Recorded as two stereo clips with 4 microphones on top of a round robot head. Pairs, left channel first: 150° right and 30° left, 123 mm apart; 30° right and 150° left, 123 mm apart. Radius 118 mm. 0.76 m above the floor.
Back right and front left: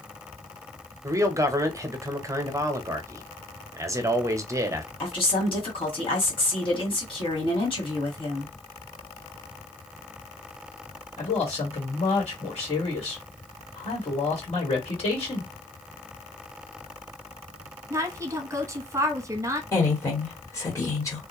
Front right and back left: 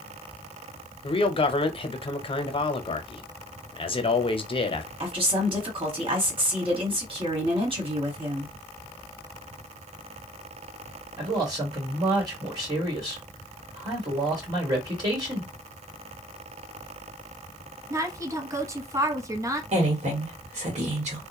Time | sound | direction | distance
1.0 | a man speaking | 20° right | 0.7 m
5.0 | a woman speaking | straight behind | 1.7 m
11.2 | a man speaking | 165° right | 1.7 m
17.9 | a woman speaking | 90° left | 0.9 m
19.7 | a woman speaking | 155° left | 1.2 m